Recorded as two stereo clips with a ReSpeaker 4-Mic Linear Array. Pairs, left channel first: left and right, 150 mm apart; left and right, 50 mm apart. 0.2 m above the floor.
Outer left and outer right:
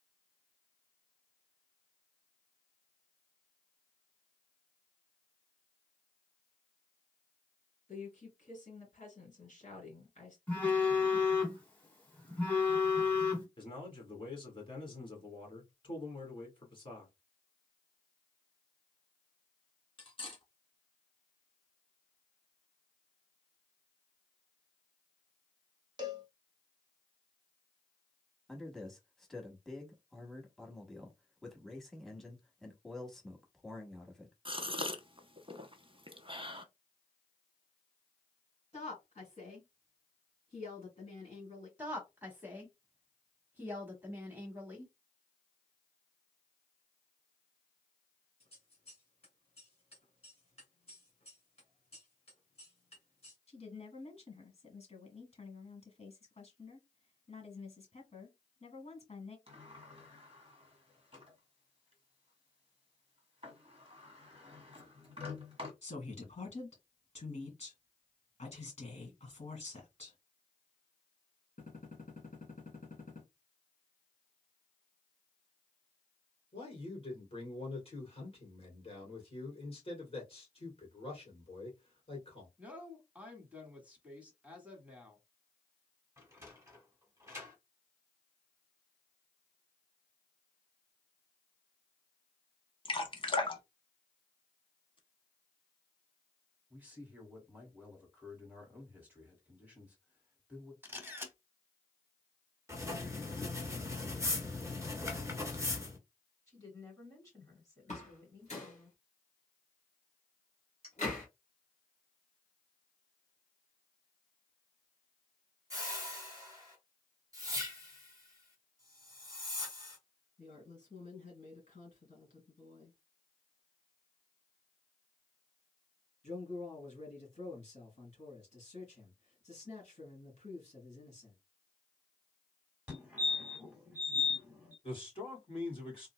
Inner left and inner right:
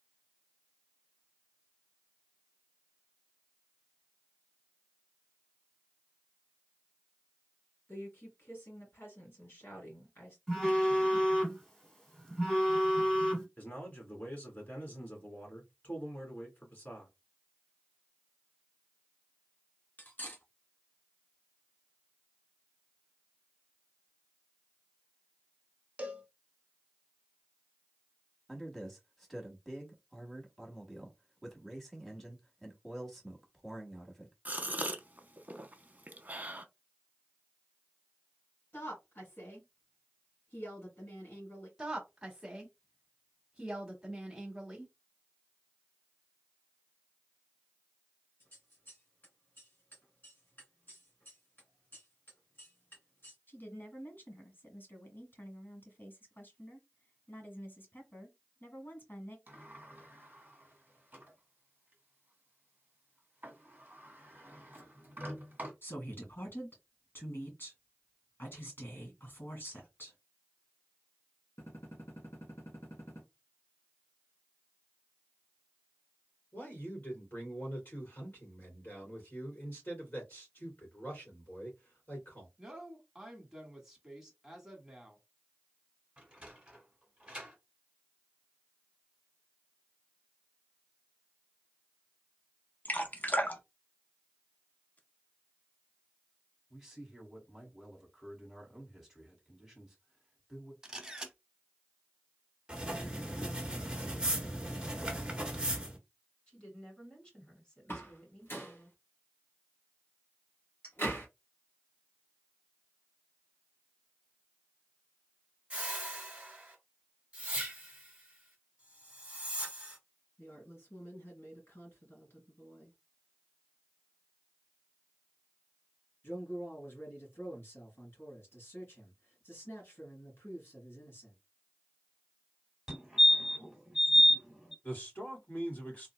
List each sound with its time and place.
7.9 s a woman speaking: 50° left (ahead or behind), 3 m
10.5 s a phone buzzing: 10° left (ahead or behind), 1.4 m
13.6 s a man speaking: 35° left (ahead or behind), 1.9 m
20.0 s cutlery clinking: 35° left (ahead or behind), 1.6 m
26.0 s a cowbell: 25° right (ahead or behind), 0.7 m
28.5 s a man speaking: centre (ahead or behind), 1.0 m
34.5 s a gasp: 35° right (ahead or behind), 0.5 m
38.7 s a woman speaking: 40° left (ahead or behind), 2.5 m
41.8 s a woman speaking: 10° right (ahead or behind), 1.0 m
48.4 s scissors: 40° left (ahead or behind), 2 m
53.5 s a woman speaking: 45° left (ahead or behind), 1.5 m
59.5 s a sliding door: 40° right (ahead or behind), 1.6 m
65.8 s a woman speaking: 45° left (ahead or behind), 1.8 m
71.6 s a gunshot: 60° left (ahead or behind), 2 m
76.5 s a man speaking: 40° left (ahead or behind), 2.5 m
82.6 s a woman speaking: 10° right (ahead or behind), 1.3 m
86.2 s a sliding door: 20° right (ahead or behind), 1.5 m
92.8 s dripping: 35° left (ahead or behind), 0.8 m
96.7 s a man speaking: 10° right (ahead or behind), 1.7 m
100.8 s a camera shutter: 15° right (ahead or behind), 0.7 m
102.7 s writing: 20° right (ahead or behind), 1.1 m
106.5 s a woman speaking: 20° left (ahead or behind), 2 m
107.9 s a door slam: 50° left (ahead or behind), 2.5 m
110.8 s a clink: 40° left (ahead or behind), 3 m
115.7 s a whoosh: 25° right (ahead or behind), 1.5 m
120.4 s a woman speaking: 55° left (ahead or behind), 2.5 m
126.2 s a man speaking: 50° left (ahead or behind), 2.5 m
132.9 s a fire alarm: 10° right (ahead or behind), 2 m
134.8 s a man speaking: 35° left (ahead or behind), 3 m